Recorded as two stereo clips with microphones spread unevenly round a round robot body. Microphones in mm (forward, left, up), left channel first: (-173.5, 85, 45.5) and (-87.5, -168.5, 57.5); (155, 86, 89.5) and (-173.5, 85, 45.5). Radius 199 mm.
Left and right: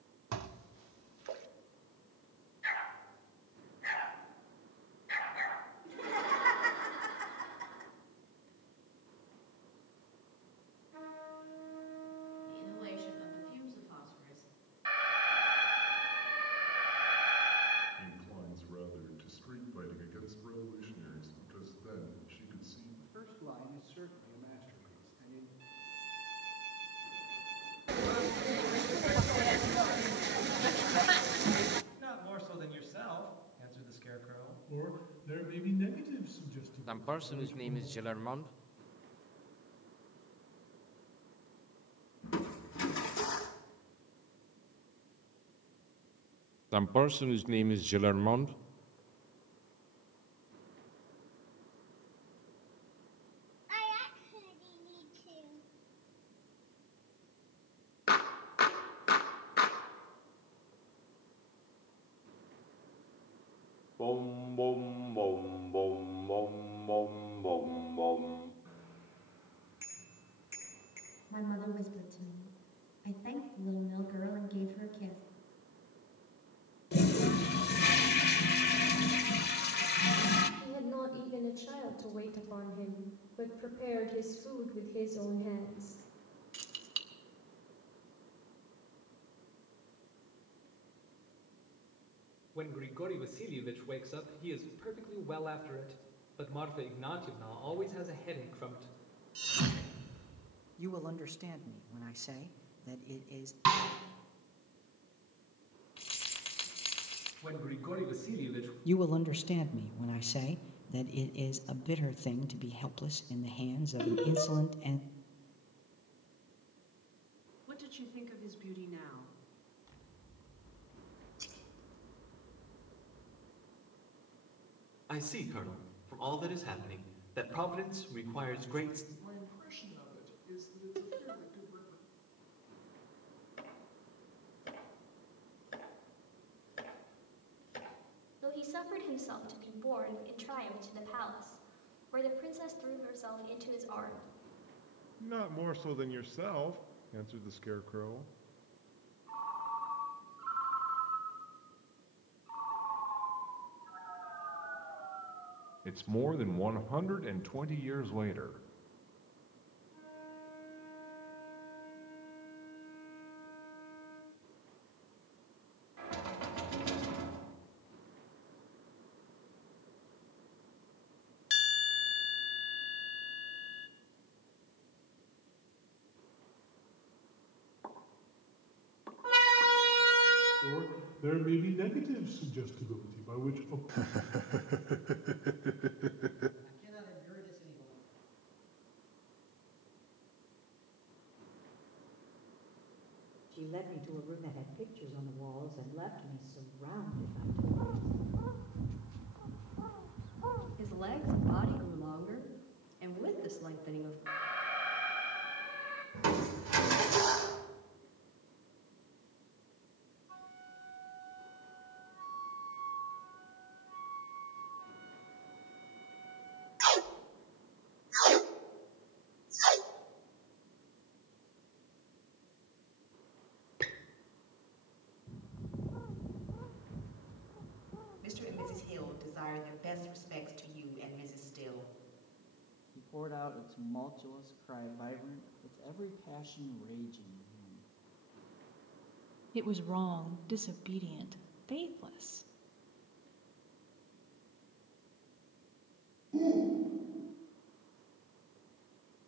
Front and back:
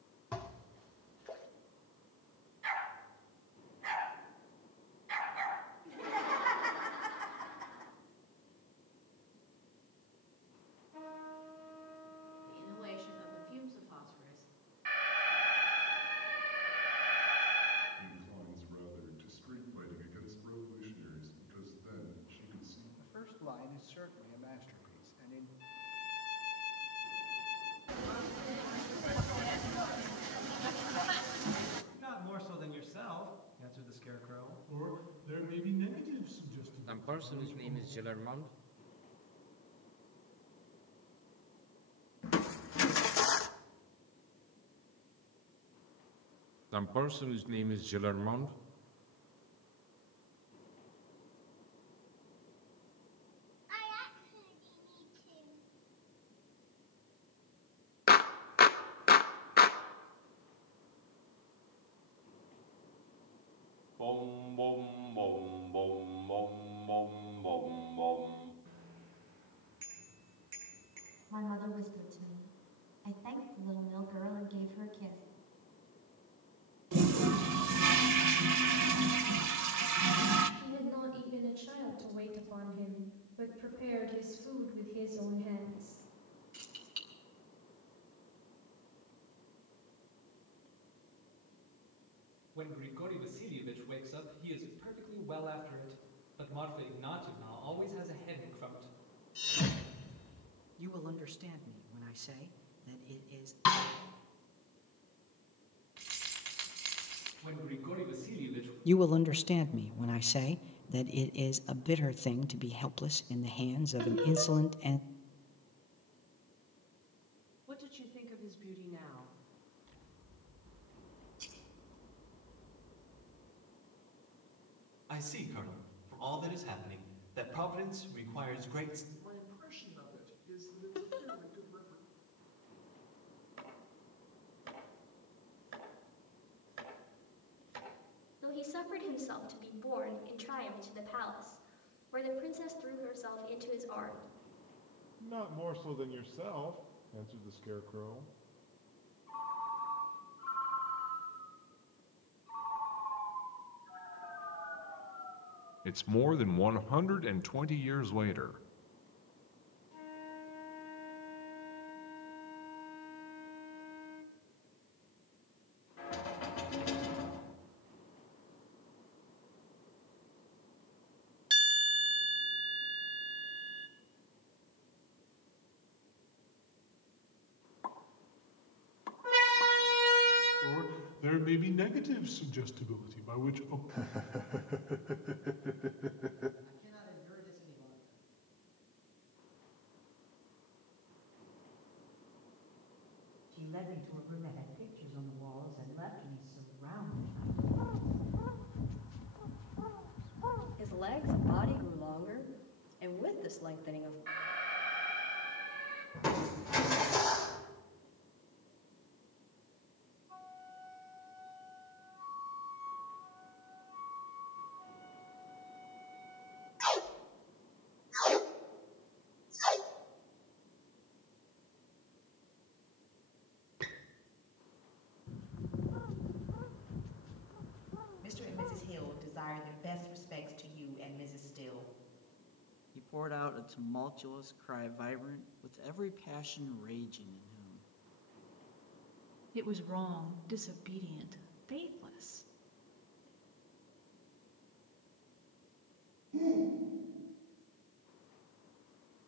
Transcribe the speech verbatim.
inhalation of the fumes of phosphorus inclines rather to street fighting against revolutionaries, because then she could see. The first line is certainly a masterpiece, and in not more so than yourself, answered the Scarecrow. Or there may be negatives suggested. That person whose name is Gillermond. That person whose name is Gillermond. I actually need to. Boom, boom, boom, boom, boom, boom, boom, boom. My mother whispered to me. I thanked the little mill girl and gave her a kiss. He had not even a child to wait upon him, but prepared his food with his own hands. When Grigory Vasilyevich wakes up, he is perfectly well after it. But Marfa Ignatyevna always has a headache from it. You will understand me when I say that it is... When Grigory Vasilyevich... You will understand me when I say that it is a bitter thing to be helpless in the hands of an insolent and... What did you think of his beauty now? I see, Colonel, from all that is happening, that Providence requires great... My impression of it is that it's a fairly good record. Though he suffered himself to be borne in triumph to the palace, where the princess threw herself into his arms. Not more so than yourself, answered the Scarecrow. It's more than one hundred twenty years later. Or there may be negative suggestibility by which... Oh. I cannot endure this any longer. She led me to a room that had pictures on the walls and left me surrounded by toys. His legs and body grew longer, and with this lengthening of... Mister and Missus Hill desire their best respects to you and Missus Still. He poured out a tumultuous cry, vibrant with every passion raging in him. It was wrong, disobedient, faithless.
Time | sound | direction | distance
0.3 | dishes clattering | 85° right | 1.0 m
2.6 | a dog barking | 160° left | 5.5 m
5.8 | laughter | 115° right | 4.5 m
10.9 | a trumpet | 110° right | 6.5 m
12.5 | a woman speaking | 110° right | 9 m
14.8 | an alarm | 145° right | 9 m
18.0 | a man speaking | 155° right | 9.5 m
23.0 | a man speaking | 15° right | 1.6 m
25.6 | a violin | 55° right | 2 m
27.9 | frying | 125° right | 0.7 m
31.9 | a man speaking | 115° right | 5 m
34.7 | a man speaking | 160° left | 5.5 m
36.9 | a man speaking | 165° right | 0.8 m
42.2 | crushing | 50° left | 0.8 m
46.7 | a man speaking | 135° right | 0.5 m
53.7 | a child speaking | 135° right | 1.0 m
58.1 | a clap | 65° left | 0.8 m
64.0 | singing | 170° right | 1.2 m
68.7 | a bicycle bell | 150° right | 6.5 m
71.3 | a woman speaking | 165° left | 6.5 m
76.9 | a toilet flushing | 155° left | 0.9 m
80.6 | a woman speaking | 175° right | 3.5 m
86.5 | keys jangling | 115° right | 1.6 m
92.5 | a man speaking | 155° right | 2.5 m
99.3 | a thud | 60° right | 1.8 m
100.8 | a man speaking | 150° right | 1.4 m
103.7 | a snare drum | 45° right | 3.5 m
106.0 | keys jangling | 175° left | 3 m
107.4 | a man speaking | 145° right | 6.5 m
108.8 | a man speaking | 70° left | 0.6 m
114.0 | laughter | 175° left | 4.5 m
117.7 | a woman speaking | 105° right | 3 m
119.8 | scissors | 150° right | 5.5 m
125.1 | a man speaking | 155° right | 4 m
129.1 | a woman speaking | 120° right | 6.5 m
130.9 | laughter | 25° right | 0.8 m
133.6 | chopping | 170° left | 6 m
138.4 | a woman speaking | 55° right | 3.5 m
145.2 | a man speaking | 115° right | 0.8 m
149.3 | a ringtone | 85° right | 8.5 m
155.8 | a man speaking | 15° left | 0.7 m
159.9 | a flute | 25° left | 2 m
166.0 | knocking | 55° right | 2 m
171.5 | a bell | 100° left | 0.9 m
177.8 | a pop | 20° left | 1.5 m
179.2 | a siren | 140° right | 9.5 m
180.6 | a man speaking | 10° left | 1.9 m
183.9 | laughter | 100° right | 0.7 m
186.6 | a man speaking | 130° right | 7 m
193.5 | a woman speaking | 140° right | 2.5 m
197.1 | a bird | 40° right | 0.7 m
200.8 | a woman speaking | 40° right | 2.5 m
204.3 | an alarm | 155° right | 6 m
206.1 | crushing | 90° right | 3.5 m
210.3 | a flute | 100° right | 2.5 m
216.8 | tape being pulled | 95° right | 0.6 m
223.8 | a squeak | 130° right | 1.4 m
225.3 | a bird | 35° left | 0.7 m
228.2 | a woman speaking | 85° right | 5.5 m
232.9 | a man speaking | 40° left | 0.9 m
239.5 | a woman speaking | 140° right | 1.4 m
246.3 | a shout | 145° right | 1.0 m